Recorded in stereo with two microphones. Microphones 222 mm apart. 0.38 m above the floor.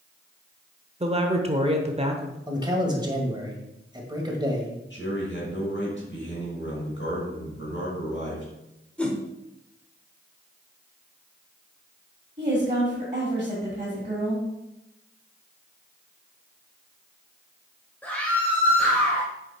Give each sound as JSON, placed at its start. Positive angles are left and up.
{"t": 1.0, "sound": "a woman speaking", "side_deg": -30, "distance_m": 1.0}
{"t": 2.5, "sound": "a man speaking", "side_deg": -20, "distance_m": 1.7}
{"t": 4.9, "sound": "a man speaking", "side_deg": 55, "distance_m": 3.5}
{"t": 9.0, "sound": "a whoosh", "side_deg": 5, "distance_m": 1.3}
{"t": 12.4, "sound": "a woman speaking", "side_deg": -30, "distance_m": 2.0}
{"t": 18.0, "sound": "a scream", "side_deg": 10, "distance_m": 1.3}